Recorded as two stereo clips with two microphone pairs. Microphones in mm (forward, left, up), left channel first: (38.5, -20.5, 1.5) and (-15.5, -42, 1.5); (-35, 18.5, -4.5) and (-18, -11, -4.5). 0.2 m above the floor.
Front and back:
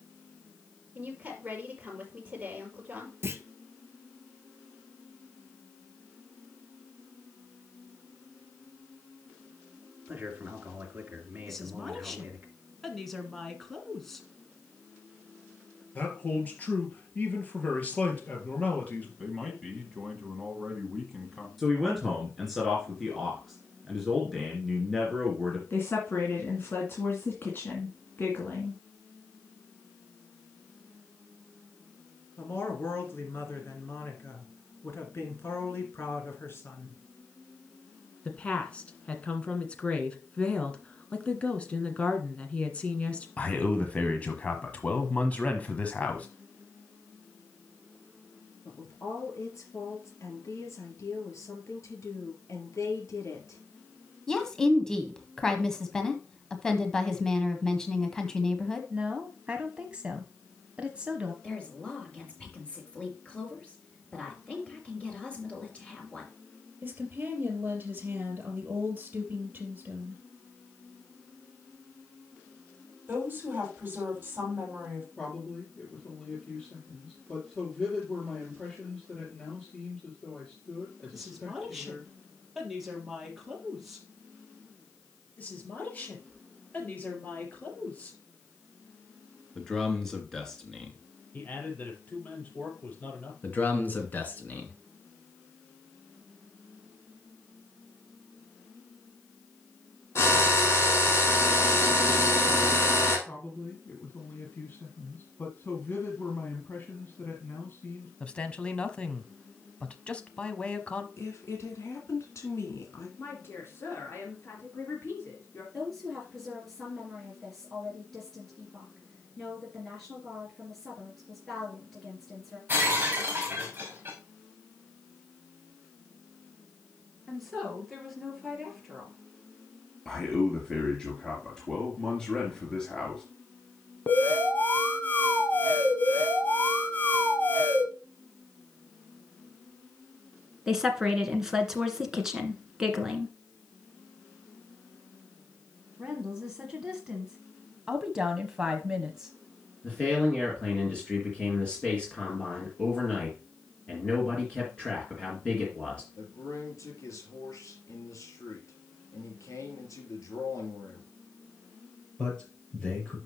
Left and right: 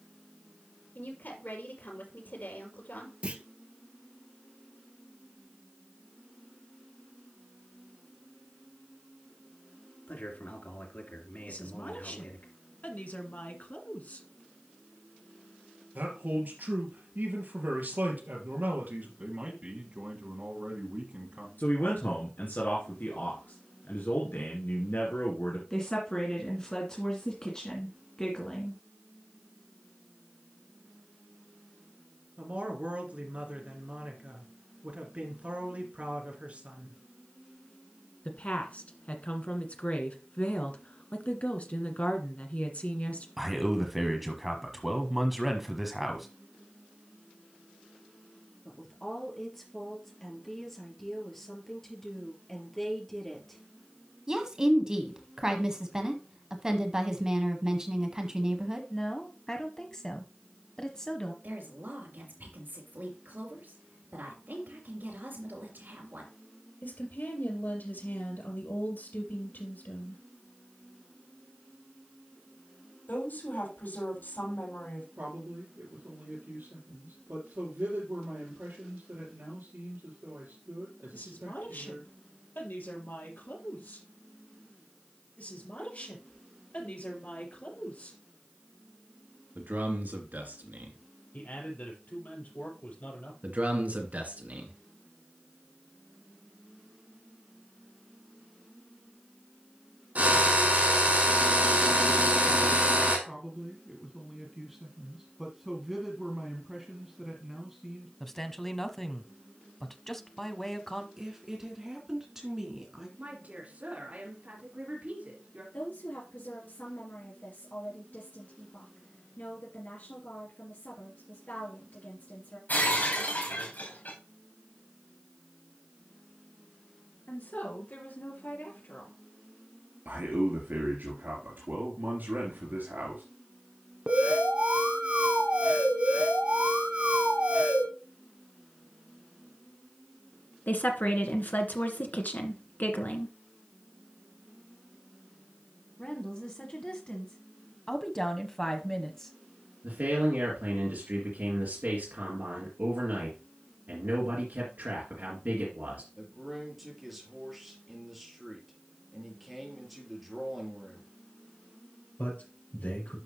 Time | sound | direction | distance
0.9 | a woman speaking | 135° left | 5 m
3.2 | a clunk | 110° right | 0.9 m
10.1 | a man speaking | 140° left | 3 m
11.5 | a woman speaking | 105° left | 2 m
15.9 | a man speaking | 35° right | 3 m
19.2 | a man speaking | 60° right | 1.9 m
21.6 | a man speaking | 110° left | 2.5 m
25.7 | a woman speaking | 60° left | 2.5 m
32.4 | a man speaking | 15° right | 3 m
38.2 | a woman speaking | 85° left | 1.9 m
43.4 | a man speaking | 30° left | 1.3 m
48.6 | a woman speaking | 45° left | 3.5 m
54.3 | a woman speaking | 35° right | 1.4 m
58.9 | a woman speaking | 160° left | 1.1 m
61.4 | a woman speaking | 45° right | 4 m
66.8 | a woman speaking | 145° left | 4 m
73.1 | a woman speaking | 140° left | 5 m
75.2 | a man speaking | 45° right | 5 m
81.1 | a woman speaking | 115° left | 4.5 m
85.4 | a woman speaking | 80° left | 5 m
89.5 | a man speaking | 60° right | 2.5 m
91.3 | a man speaking | 85° left | 5.5 m
93.4 | a man speaking | 30° right | 2.5 m
100.2 | a drill | 20° right | 5.5 m
103.3 | a man speaking | 25° left | 1.4 m
108.2 | a man speaking | 60° left | 1.0 m
111.2 | a woman speaking | 20° left | 2.5 m
113.2 | a woman speaking | 15° right | 3.5 m
115.7 | a woman speaking | 110° left | 3 m
122.7 | breaking glass | 150° left | 4 m
127.3 | a woman speaking | 115° left | 4 m
130.1 | a man speaking | 55° right | 3 m
134.1 | an alarm | 25° right | 1.3 m
140.7 | a woman speaking | 125° left | 2 m
146.0 | a woman speaking | 140° left | 1.5 m
147.9 | a woman speaking | 150° left | 1.1 m
149.8 | a man speaking | 50° right | 3 m
156.2 | a man speaking | 30° left | 4.5 m
162.2 | a man speaking | 100° left | 5.5 m